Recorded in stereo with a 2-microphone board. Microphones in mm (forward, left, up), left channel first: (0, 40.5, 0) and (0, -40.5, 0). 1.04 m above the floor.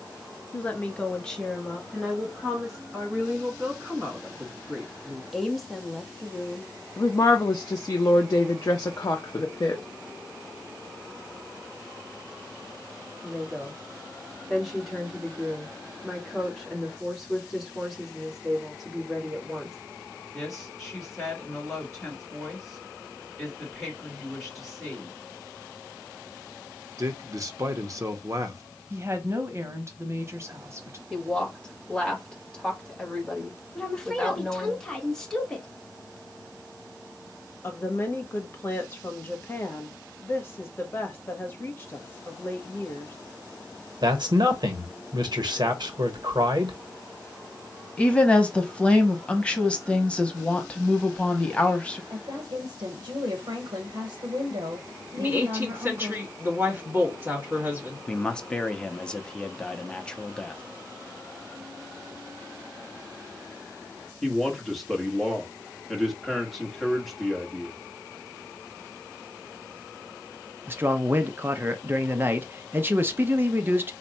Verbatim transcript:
Let me go and cheer him up, and I will promise I really hope they'll come out of the great blue. Ames then left the room. It was marvelous to see Lord David dress a cock for the pit. They go. Then she turned to the groom. My coach and the four swiftest horses in the stable to be ready at once. This, she said in a low, tense voice, is the paper you wish to see. Dick, despite himself, laughed. He had no errand to the Major's house. He walked, laughed, talked to everybody. But I'm afraid I'll be tongue-tied and stupid. Of the many good plants from Japan, this is the best that has reached us of late years. That's nothing, Mister Sapsworth cried. Even as the flame of unctuous things is wont to move upon the outer surface. At that instant, Julia Franklin passed the window. In the eighteenth century, the wife bolts out her husband. We must bury him as if he had died a natural death. He wanted to study law, and his parents encouraged the idea. A strong wind caught her during the night, and she was speedily reduced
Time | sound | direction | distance
0.5 | a woman speaking | 15° left (ahead or behind) | 0.6 m
2.9 | a woman speaking | 25° right (ahead or behind) | 2.0 m
5.3 | a woman speaking | centre (ahead or behind) | 0.8 m
7.0 | a woman speaking | 45° left (ahead or behind) | 0.5 m
13.2 | a woman speaking | centre (ahead or behind) | 1.7 m
20.2 | a woman speaking | 5° left (ahead or behind) | 2 m
27.0 | a man speaking | 45° right (ahead or behind) | 0.6 m
28.9 | a woman speaking | 35° right (ahead or behind) | 0.8 m
31.1 | a woman speaking | 10° left (ahead or behind) | 1.7 m
33.8 | a woman speaking | 10° left (ahead or behind) | 1.3 m
37.6 | a woman speaking | 30° left (ahead or behind) | 1.2 m
44.0 | a man speaking | 65° right (ahead or behind) | 0.9 m
48.0 | a woman speaking | 15° left (ahead or behind) | 0.8 m
52.1 | a woman speaking | 65° right (ahead or behind) | 1.0 m
55.2 | a woman speaking | 25° right (ahead or behind) | 1.9 m
58.1 | a man speaking | 10° left (ahead or behind) | 0.5 m
64.2 | a man speaking | centre (ahead or behind) | 1.4 m
70.7 | a man speaking | 30° right (ahead or behind) | 0.6 m